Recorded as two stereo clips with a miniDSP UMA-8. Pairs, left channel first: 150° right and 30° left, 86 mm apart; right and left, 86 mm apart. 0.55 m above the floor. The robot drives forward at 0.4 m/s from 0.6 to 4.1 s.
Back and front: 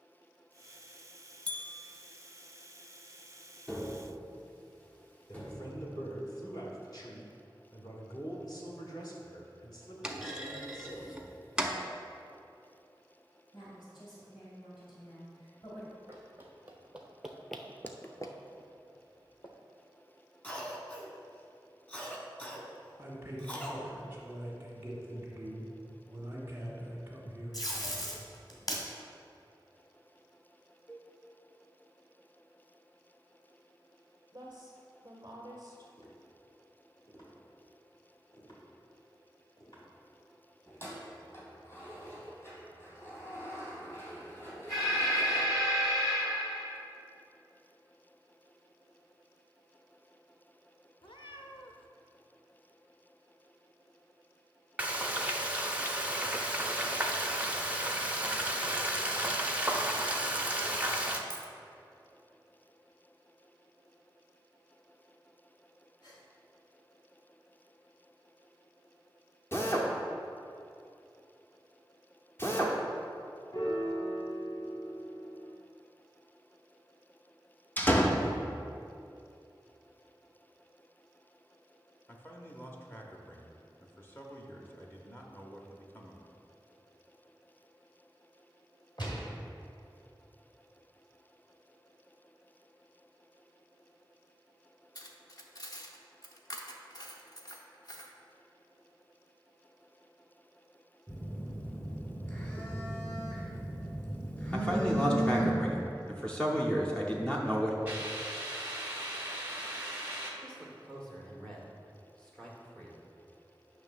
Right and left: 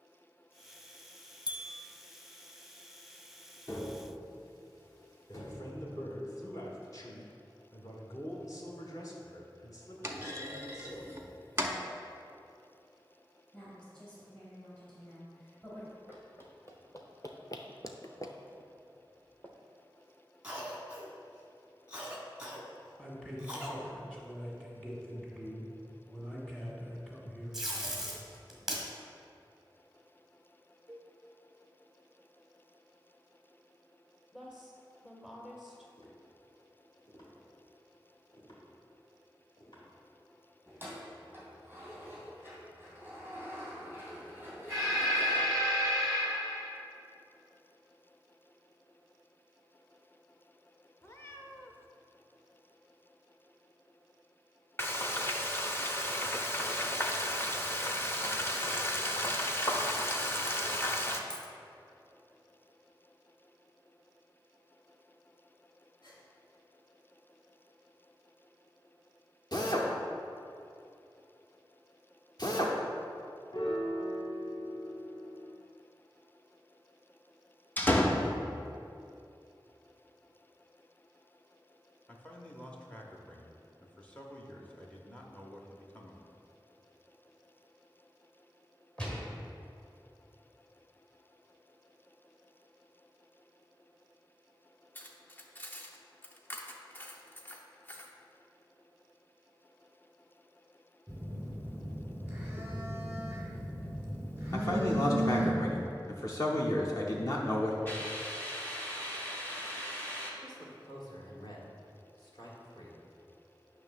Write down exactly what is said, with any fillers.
Then a friend the bird flew out of the tree and brought a gold and silver dress for her and slippers of stone and silver. That was just where we wanted to know. But when I've been told what I can get them to do. When I can't, I come here. Thus, the modest I finally lost track of Ranger, and for several years I did not know what had become of her. I finally lost track of Ranger, and for several years I did not know what... Just look closer and read. Strike free.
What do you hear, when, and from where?
1.5 s a bell: 75° right, 0.7 m; by 1.8 s 85° right, 0.6 m
3.7 s tapping: 75° right, 1.4 m; by 5.6 s 90° right, 1.4 m
5.3 s a man speaking: 125° right, 1.4 m
10.0 s a clunk: 110° left, 0.7 m
13.5 s a woman speaking: 170° right, 2.5 m
16.1 s running footsteps: 30° right, 1.5 m; by 19.6 s 165° right, 1.3 m
20.4 s a cough: 155° left, 1.5 m
23.0 s a man speaking: 15° right, 1.6 m
27.5 s tape being pulled: 175° left, 1.6 m
30.9 s a cowbell: 155° left, 1.6 m
34.3 s a woman speaking: 5° right, 1.8 m
36.0 s tapping: 120° right, 1.8 m
40.7 s keys jangling: 155° left, 2.5 m
44.7 s an alarm: 170° right, 2.5 m
51.0 s a cat meowing: 150° right, 0.5 m
54.8 s frying: 35° right, 0.6 m
61.3 s a dropped coin: 170° right, 1.0 m
66.0 s a gasp: 120° right, 2.5 m
69.5 s a drill: 95° right, 0.9 m
73.5 s a piano: 115° right, 0.8 m
77.8 s a door slam: 120° right, 0.6 m
82.1 s a man speaking: 145° right, 0.8 m
89.0 s a gunshot: 170° right, 1.6 m
95.0 s cutlery clinking: 150° right, 0.7 m
101.1 s a phone buzzing: 155° left, 1.6 m
104.5 s a man speaking: 75° right, 0.8 m
107.8 s a hiss: 30° right, 1.2 m
110.4 s a man speaking: 70° right, 1.6 m